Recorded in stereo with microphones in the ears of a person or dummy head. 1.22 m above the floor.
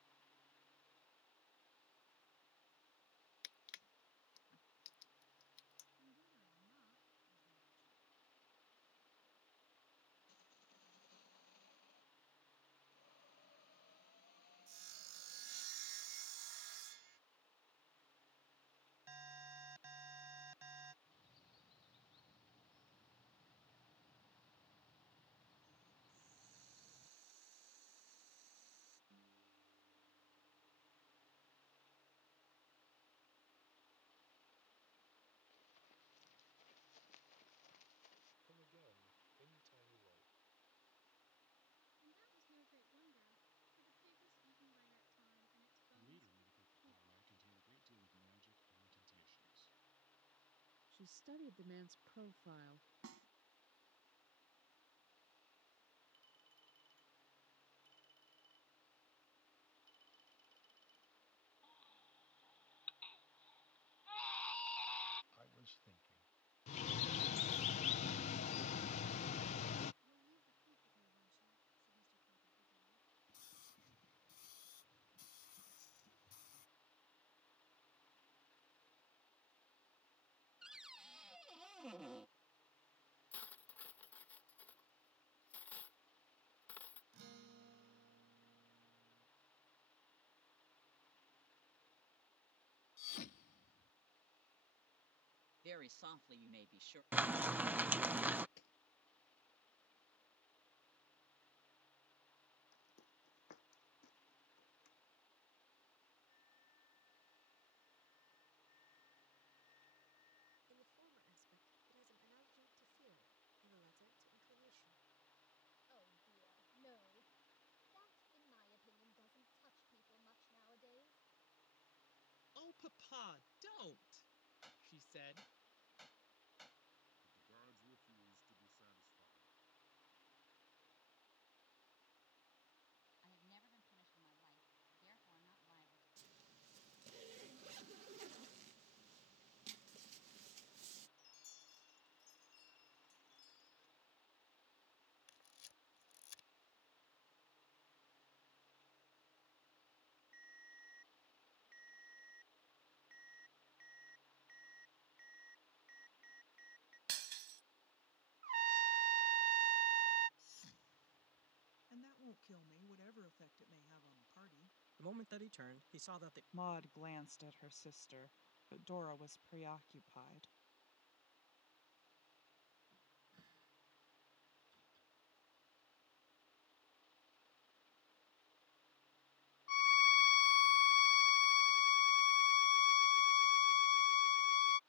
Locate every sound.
3.4 s crushing: 60° left (ahead or behind)
6.0 s a woman speaking: 85° right
10.3 s sawing: 60° left (ahead or behind)
14.7 s sawing: 55° right (ahead or behind)
19.1 s an alarm: 15° right (ahead or behind)
21.0 s a bird: 30° left (ahead or behind)
26.1 s a running tap: 75° right (ahead or behind)
29.1 s a guitar: 65° right (ahead or behind)
35.5 s running footsteps: 45° left (ahead or behind); by 38.3 s 50° left (ahead or behind)
38.4 s a man speaking: 50° right (ahead or behind)
42.0 s a woman speaking: 80° right
45.9 s a man speaking: 35° right (ahead or behind)
50.9 s a woman speaking: 55° right (ahead or behind)
53.0 s a snare drum: 80° right
56.1 s a clink: 30° right (ahead or behind)
61.6 s a baby crying: 5° left (ahead or behind)
65.3 s a man speaking: 10° left (ahead or behind)
66.7 s a bird: 35° left (ahead or behind)
70.0 s a woman speaking: 80° right
73.3 s a scream: 55° left (ahead or behind)
75.7 s a dropped coin: 65° left (ahead or behind)
80.6 s a cupboard door: centre (ahead or behind)
83.3 s cutlery clinking: 10° left (ahead or behind)
87.1 s a guitar: 65° right (ahead or behind)
93.0 s a thud: 50° left (ahead or behind)
95.6 s a woman speaking: 60° right (ahead or behind)
97.1 s frying: 5° right (ahead or behind)
98.6 s a gunshot: 65° left (ahead or behind)
102.7 s footsteps: 50° left (ahead or behind); by 105.0 s 60° left (ahead or behind)
106.3 s a flute: 55° left (ahead or behind)
110.7 s a woman speaking: 80° right
115.9 s a woman speaking: 20° left (ahead or behind)
122.5 s a woman speaking: 45° left (ahead or behind)
124.6 s a gunshot: centre (ahead or behind)
127.2 s a man speaking: 60° right (ahead or behind)
133.2 s a woman speaking: 20° left (ahead or behind)
136.2 s a zipper: 45° right (ahead or behind)
141.2 s a chime: 70° left (ahead or behind)
145.3 s a camera shutter: 75° left (ahead or behind)
150.3 s a ringtone: 5° right (ahead or behind)
157.1 s breaking glass: 60° right (ahead or behind)
158.4 s a trumpet: 40° right (ahead or behind)
160.4 s a thud: 80° left
161.9 s a woman speaking: 75° left (ahead or behind)
165.0 s a man speaking: 70° right (ahead or behind)
166.5 s a woman speaking: 35° left (ahead or behind)
172.9 s a cupboard door: 25° right (ahead or behind)
179.7 s a violin: 60° left (ahead or behind)